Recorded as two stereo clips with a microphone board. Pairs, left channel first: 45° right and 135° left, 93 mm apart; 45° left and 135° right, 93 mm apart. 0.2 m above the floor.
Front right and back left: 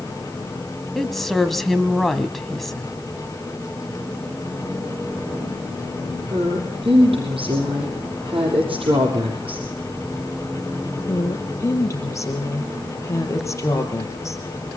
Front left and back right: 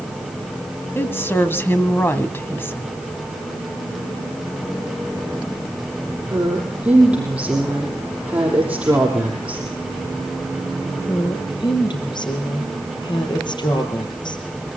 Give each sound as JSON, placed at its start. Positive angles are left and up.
{"t": 0.9, "sound": "a woman speaking", "azimuth_deg": 40, "distance_m": 1.3}
{"t": 6.3, "sound": "a woman speaking", "azimuth_deg": 150, "distance_m": 6.5}
{"t": 11.1, "sound": "a woman speaking", "azimuth_deg": 10, "distance_m": 4.0}